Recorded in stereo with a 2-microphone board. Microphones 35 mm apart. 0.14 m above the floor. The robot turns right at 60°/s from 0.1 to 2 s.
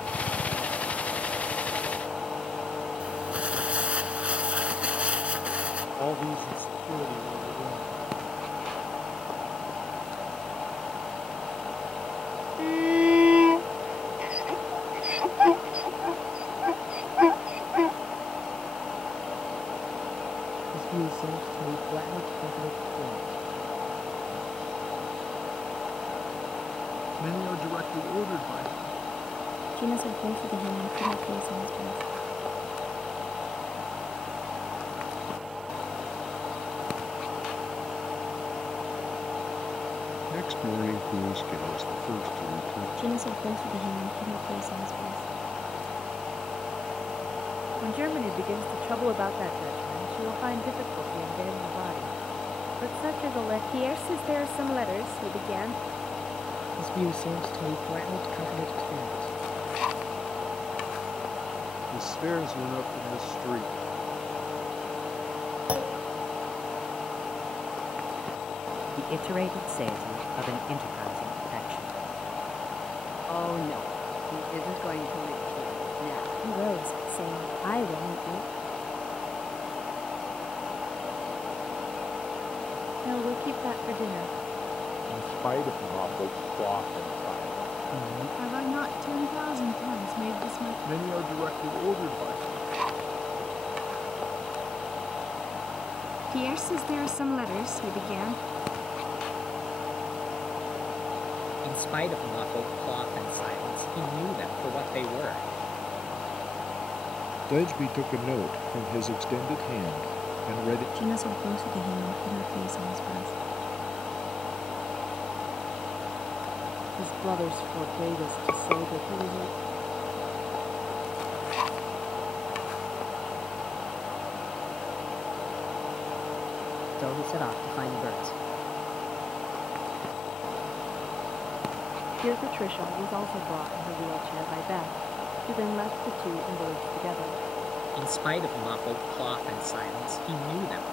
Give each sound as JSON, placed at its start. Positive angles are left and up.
{"t": 3.0, "sound": "crumpling", "side_deg": -40}
{"t": 6.0, "sound": "a man speaking", "side_deg": 70}
{"t": 12.6, "sound": "a shout", "side_deg": -40}
{"t": 20.7, "sound": "a man speaking", "side_deg": -30}
{"t": 27.2, "sound": "a man speaking", "side_deg": 20}
{"t": 29.8, "sound": "a woman speaking", "side_deg": 65}
{"t": 40.3, "sound": "a man speaking", "side_deg": 15}
{"t": 43.0, "sound": "a woman speaking", "side_deg": -20}
{"t": 47.8, "sound": "a woman speaking", "side_deg": -40}
{"t": 53.7, "sound": "a woman speaking", "side_deg": -10}
{"t": 56.8, "sound": "a man speaking", "side_deg": 30}
{"t": 61.9, "sound": "a man speaking", "side_deg": -15}
{"t": 65.7, "sound": "a clunk", "side_deg": -40}
{"t": 69.0, "sound": "a man speaking", "side_deg": -25}
{"t": 73.3, "sound": "a woman speaking", "side_deg": 55}
{"t": 76.4, "sound": "a woman speaking", "side_deg": 75}
{"t": 83.0, "sound": "a woman speaking", "side_deg": -70}
{"t": 85.1, "sound": "a man speaking", "side_deg": 50}
{"t": 88.4, "sound": "a woman speaking", "side_deg": -15}
{"t": 90.8, "sound": "a man speaking", "side_deg": -40}
{"t": 96.3, "sound": "a woman speaking", "side_deg": -25}
{"t": 101.6, "sound": "a man speaking", "side_deg": 50}
{"t": 107.5, "sound": "a man speaking", "side_deg": 20}
{"t": 111.0, "sound": "a woman speaking", "side_deg": 15}
{"t": 117.0, "sound": "a woman speaking", "side_deg": -40}
{"t": 118.5, "sound": "frying", "side_deg": 40}
{"t": 127.0, "sound": "a man speaking", "side_deg": 40}
{"t": 132.2, "sound": "a woman speaking", "side_deg": -35}
{"t": 138.0, "sound": "a man speaking", "side_deg": 20}